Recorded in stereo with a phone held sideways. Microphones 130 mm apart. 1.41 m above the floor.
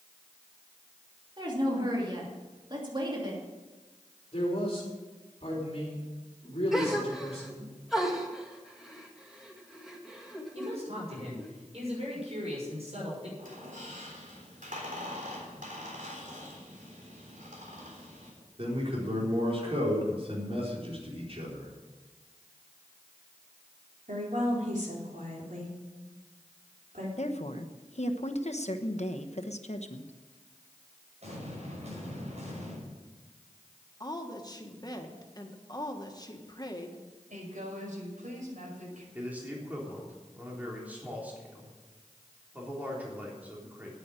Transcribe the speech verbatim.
There's no hurry yet. Let's wait a bit. There was, pardon me, really such a person. You must talk to him. He is a very curious and subtle thinker. Then we could learn Morse code and send messages to each other. Very well, he said quietly. But therefore, he appointed a certain day for this judgment. All that she begged and all that she prayed. A go-as-you-please method. It is the equivalent, on a very small scale, of the larger legs of the cradle.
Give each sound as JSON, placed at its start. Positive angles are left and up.
{"t": 1.4, "sound": "a woman speaking", "side_deg": -35, "distance_m": 3.0}
{"t": 4.3, "sound": "a man speaking", "side_deg": 50, "distance_m": 3.0}
{"t": 6.7, "sound": "a gasp", "side_deg": -5, "distance_m": 2.0}
{"t": 10.5, "sound": "a man speaking", "side_deg": -55, "distance_m": 6.0}
{"t": 13.4, "sound": "a squeak", "side_deg": -85, "distance_m": 3.5}
{"t": 18.6, "sound": "a man speaking", "side_deg": -50, "distance_m": 4.5}
{"t": 24.1, "sound": "a woman speaking", "side_deg": -80, "distance_m": 4.0}
{"t": 27.2, "sound": "a woman speaking", "side_deg": 60, "distance_m": 1.1}
{"t": 31.2, "sound": "an explosion", "side_deg": -60, "distance_m": 6.0}
{"t": 34.0, "sound": "a woman speaking", "side_deg": 30, "distance_m": 1.5}
{"t": 37.3, "sound": "a woman speaking", "side_deg": -85, "distance_m": 5.5}
{"t": 39.1, "sound": "a man speaking", "side_deg": -15, "distance_m": 3.5}